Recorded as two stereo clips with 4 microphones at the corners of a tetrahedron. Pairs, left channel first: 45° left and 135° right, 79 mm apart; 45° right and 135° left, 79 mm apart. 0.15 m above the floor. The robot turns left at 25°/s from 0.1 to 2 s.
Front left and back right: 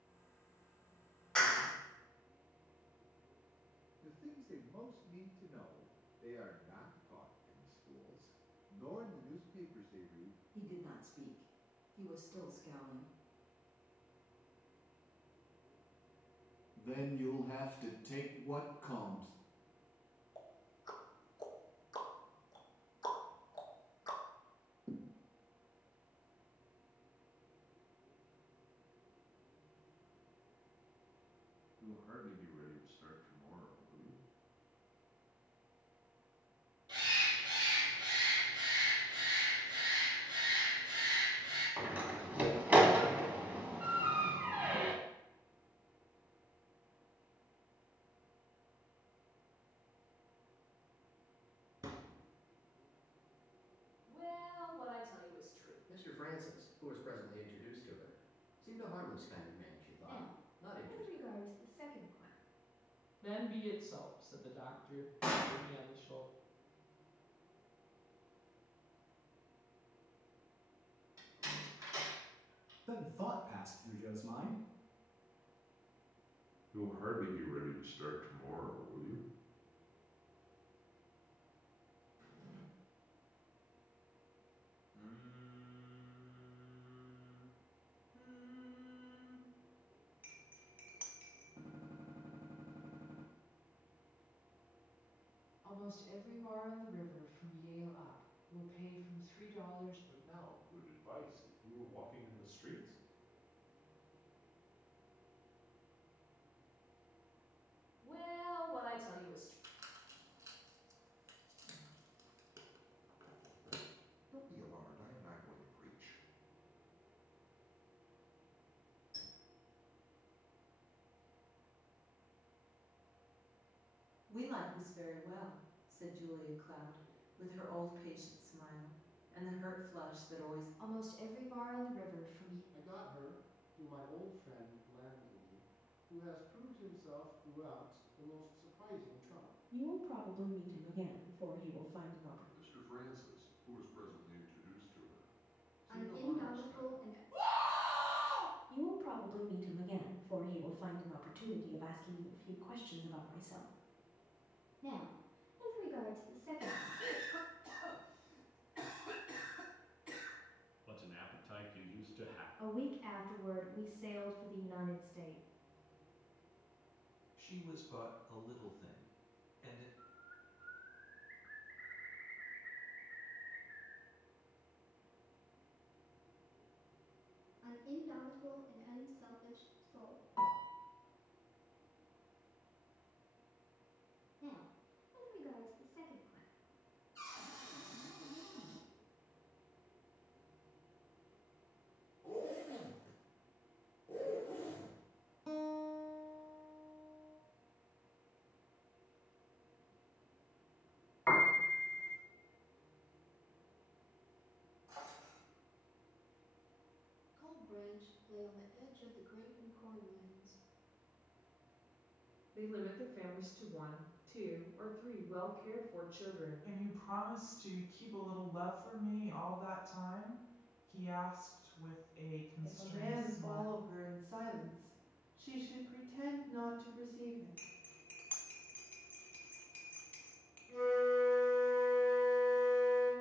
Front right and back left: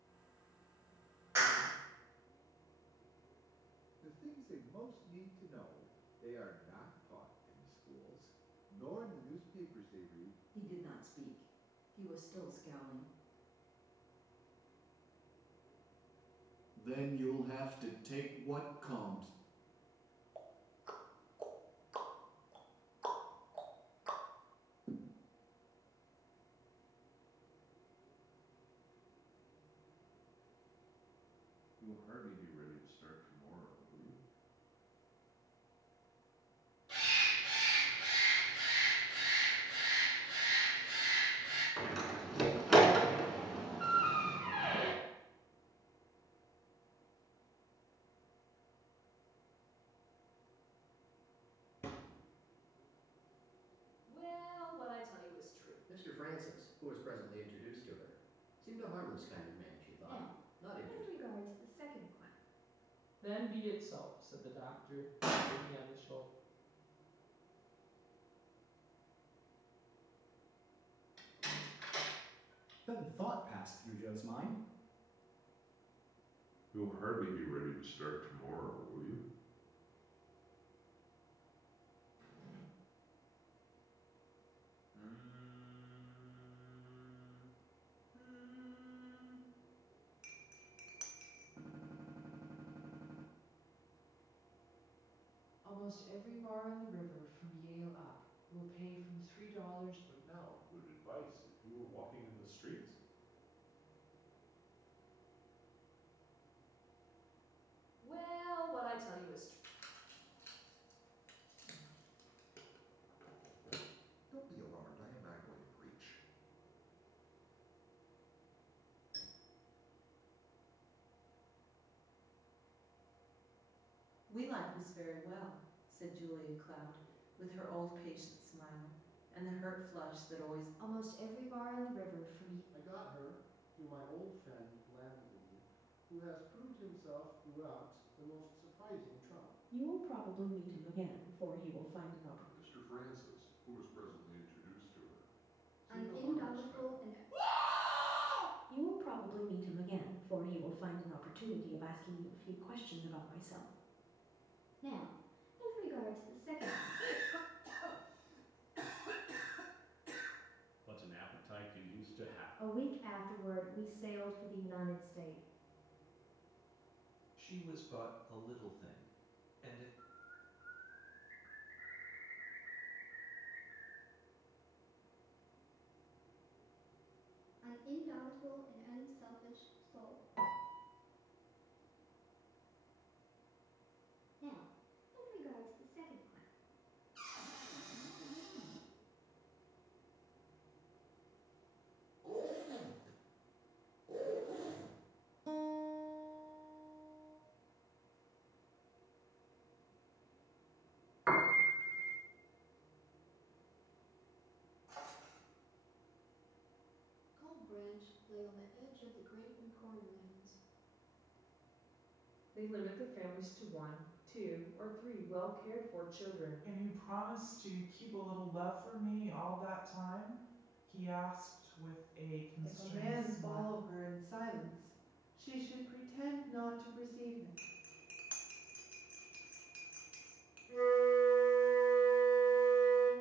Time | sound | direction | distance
1.4 | a clap | 115° left | 1.6 m
4.0 | a man speaking | 150° right | 1.8 m
10.5 | a woman speaking | 165° right | 1.8 m
16.8 | a man speaking | 30° left | 1.1 m
20.4 | ticking | 60° left | 0.7 m
24.9 | a thud | 165° right | 0.6 m
31.8 | a man speaking | 45° right | 1.6 m
36.9 | a bird | 130° right | 1.9 m
41.8 | a door slam | 130° right | 0.7 m
51.8 | a thud | 100° right | 0.6 m
54.1 | a woman speaking | 115° right | 1.4 m
55.9 | a man speaking | 75° left | 1.5 m
60.1 | a woman speaking | 95° left | 1.4 m
63.2 | a woman speaking | 120° left | 1.5 m
65.2 | a gunshot | 75° left | 1.2 m
71.2 | a door slam | 125° right | 1.5 m
72.9 | a man speaking | 160° right | 1.4 m
76.7 | a man speaking | 115° right | 1.3 m
82.2 | a drawer | 175° right | 1.6 m
84.9 | singing | 105° left | 1.3 m
90.2 | cutlery clinking | 165° right | 0.7 m
91.6 | a gunshot | 175° right | 1.0 m
95.6 | a woman speaking | 20° left | 1.7 m
100.1 | a man speaking | 95° right | 1.5 m
101.6 | a man speaking | 5° right | 1.4 m
108.0 | a woman speaking | 10° left | 1.7 m
109.6 | a squeak | 95° right | 0.6 m
114.3 | a man speaking | 145° right | 1.0 m
119.1 | a squeak | 105° right | 0.9 m
124.3 | a woman speaking | 165° right | 2 m
130.8 | a woman speaking | 140° left | 1.3 m
132.7 | a man speaking | 145° left | 1.7 m
139.7 | a woman speaking | 155° right | 1.5 m
142.5 | a man speaking | 35° right | 1.7 m
145.9 | a woman speaking | 10° left | 1.4 m
147.3 | a scream | 105° right | 1.7 m
148.7 | a woman speaking | 90° right | 1.4 m
154.8 | a woman speaking | 150° right | 1.4 m
156.6 | a cough | 165° left | 1.4 m
160.9 | a man speaking | 130° left | 1.4 m
162.6 | a woman speaking | 70° right | 1.4 m
167.4 | a man speaking | 25° left | 1.8 m
170.0 | a bird | 40° right | 1.1 m
177.6 | a woman speaking | 165° right | 1.9 m
180.4 | a piano | 50° left | 0.7 m
184.4 | a woman speaking | 55° left | 1.9 m
187.2 | a cupboard door | 35° left | 1.8 m
192.2 | a zipper | 110° left | 0.9 m
195.5 | a guitar | 130° left | 0.5 m
201.3 | a piano | 80° left | 0.7 m
204.9 | a drawer | straight behind | 1.9 m
207.4 | a woman speaking | 90° left | 1.9 m
212.6 | a woman speaking | 175° left | 2 m
216.6 | a woman speaking | 85° left | 1.8 m
222.6 | a woman speaking | 100° right | 1.2 m
227.6 | cutlery clinking | 85° left | 0.7 m
230.7 | a flute | 35° right | 1.2 m